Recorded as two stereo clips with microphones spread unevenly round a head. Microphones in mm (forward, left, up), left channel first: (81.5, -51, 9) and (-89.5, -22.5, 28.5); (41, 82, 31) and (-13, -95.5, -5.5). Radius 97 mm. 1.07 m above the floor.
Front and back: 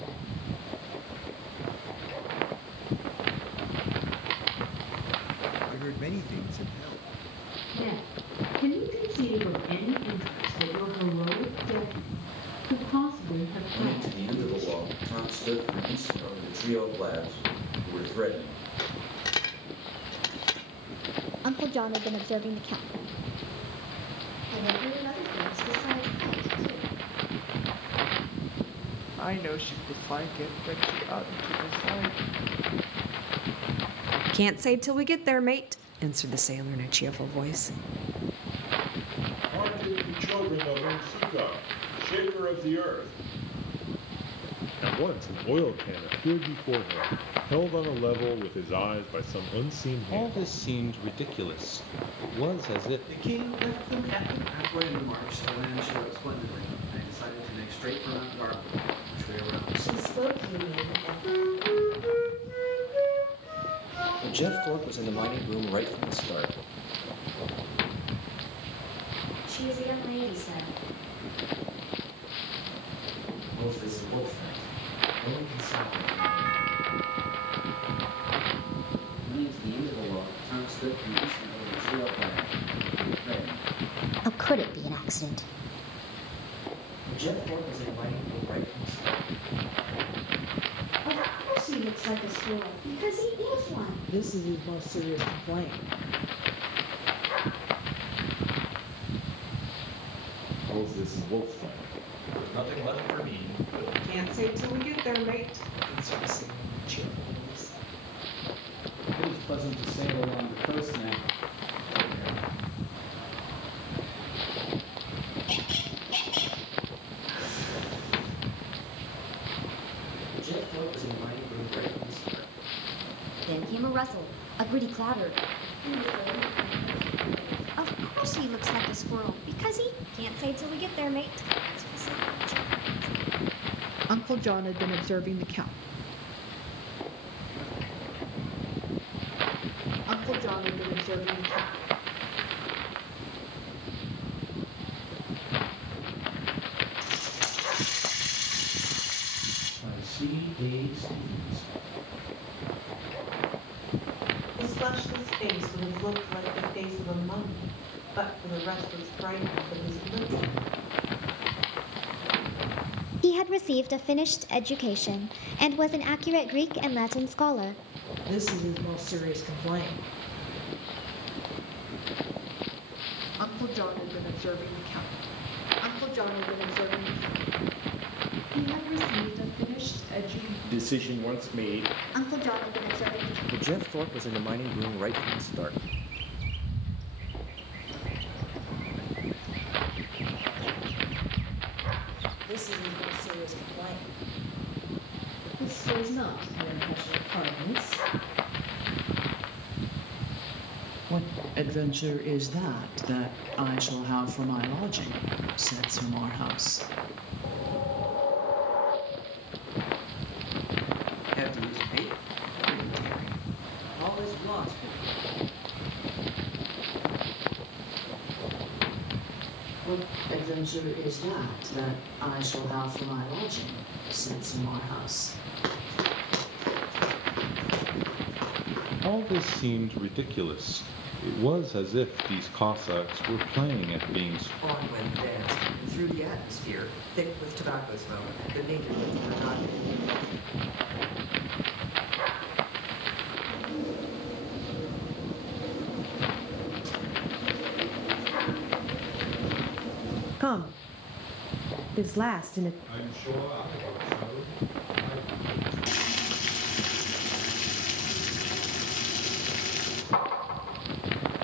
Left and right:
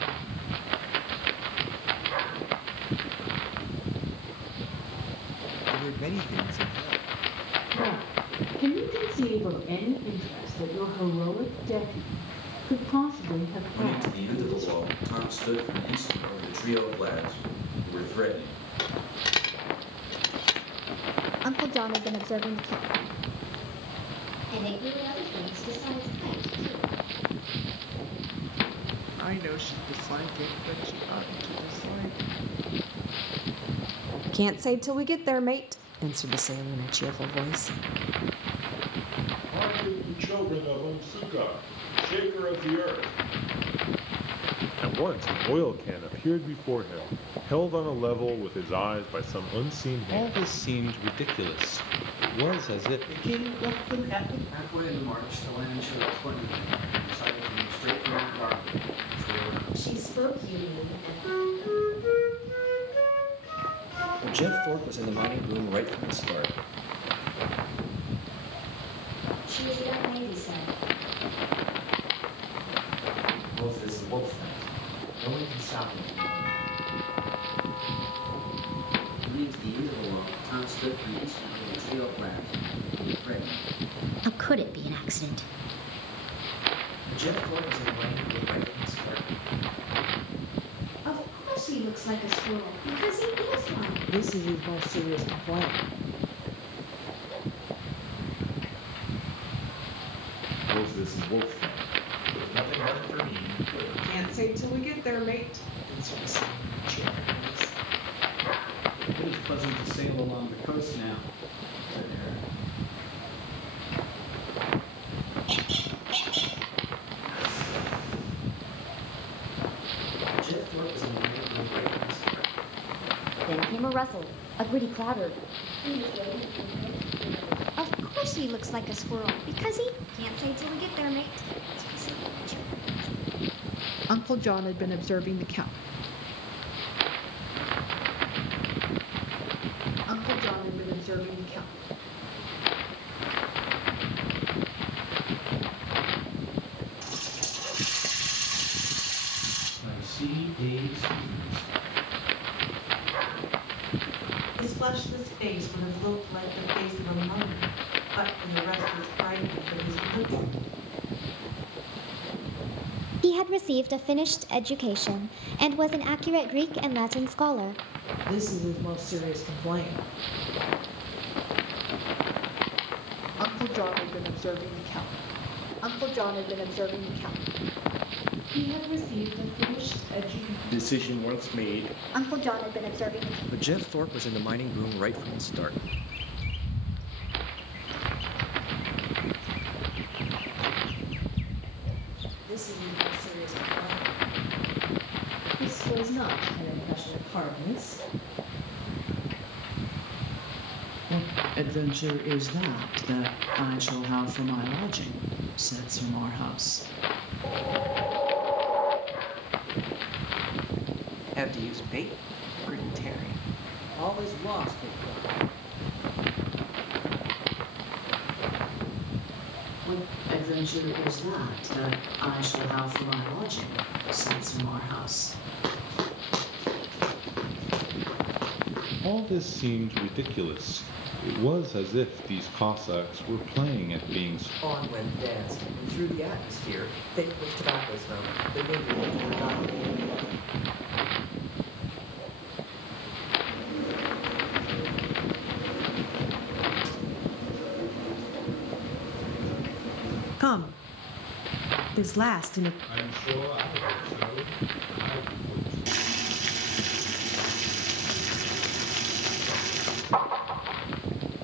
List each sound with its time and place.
5.7 s a man speaking: 15° left, 1.0 m
7.7 s a woman speaking: straight ahead, 2.5 m
13.7 s a man speaking: 95° left, 4.5 m
18.8 s a dropped coin: 55° left, 0.7 m
21.4 s a woman speaking: 145° right, 0.6 m
24.5 s a woman speaking: 130° left, 6.5 m
29.2 s a woman speaking: 90° right, 1.4 m
34.3 s a woman speaking: 165° right, 0.5 m
39.5 s a man speaking: 160° right, 5 m
44.8 s a man speaking: 25° right, 0.5 m
50.1 s a man speaking: 25° left, 0.8 m
53.1 s a man speaking: 170° left, 4.5 m
54.5 s a man speaking: 140° left, 7 m
59.8 s a woman speaking: 105° left, 5 m
61.2 s a flute: 75° left, 7 m
64.2 s a man speaking: 60° right, 1.9 m
69.5 s a woman speaking: 135° left, 8.5 m
73.5 s a man speaking: 150° left, 7.5 m
76.2 s a doorbell: 130° left, 1.7 m
79.3 s a man speaking: 90° left, 8.5 m
84.2 s a woman speaking: 80° right, 0.9 m
87.1 s a man speaking: 75° left, 7 m
91.0 s a woman speaking: 100° left, 3 m
94.1 s a woman speaking: 15° left, 0.8 m
100.7 s a man speaking: 115° left, 1.3 m
102.3 s a man speaking: 160° right, 5.5 m
104.0 s a woman speaking: 120° left, 4 m
109.2 s a man speaking: 55° left, 2 m
115.5 s a squeak: 45° right, 1.7 m
117.2 s a whoosh: 155° left, 5.5 m
120.3 s a man speaking: 95° left, 8.5 m
123.5 s a woman speaking: 155° left, 1.5 m
125.8 s a woman speaking: 175° right, 6 m
127.8 s a woman speaking: 165° left, 1.0 m
130.1 s a woman speaking: 135° right, 1.5 m
134.1 s a woman speaking: 125° left, 0.6 m
140.1 s a woman speaking: 135° right, 3.5 m
147.0 s a running tap: 30° right, 4 m
149.8 s a man speaking: 95° left, 6 m
154.6 s a woman speaking: 75° left, 8 m
160.3 s a squeak: 135° left, 5.5 m
163.2 s a woman speaking: 55° right, 0.6 m
168.3 s a woman speaking: 160° right, 2 m
173.4 s a woman speaking: straight ahead, 2 m
175.8 s a woman speaking: 5° right, 3.5 m
178.5 s a woman speaking: 165° right, 3 m
180.6 s a man speaking: 120° left, 1.6 m
182.1 s a woman speaking: 25° right, 2.5 m
183.5 s a man speaking: 90° left, 0.6 m
185.8 s a bird: 135° left, 0.9 m
192.5 s a woman speaking: 140° right, 4 m
195.6 s a woman speaking: 35° left, 1.8 m
201.1 s a woman speaking: 150° right, 1.6 m
207.4 s a whoosh: 10° right, 0.8 m
211.3 s a woman speaking: 20° right, 2.0 m
214.0 s a man speaking: 5° right, 1.5 m
219.8 s a woman speaking: 100° left, 10 m
225.6 s running footsteps: 175° right, 4.5 m; by 228.8 s 150° left, 7.5 m
229.0 s a man speaking: 135° right, 0.8 m
234.6 s a woman speaking: 175° left, 3.5 m
238.8 s tape being pulled: 175° left, 1.3 m
243.5 s dishes clattering: 100° left, 9.5 m
250.4 s a woman speaking: 85° left, 0.6 m
252.9 s a man speaking: 100° left, 7.5 m
255.9 s boiling: 55° right, 1.7 m
260.1 s tapping: 30° right, 3 m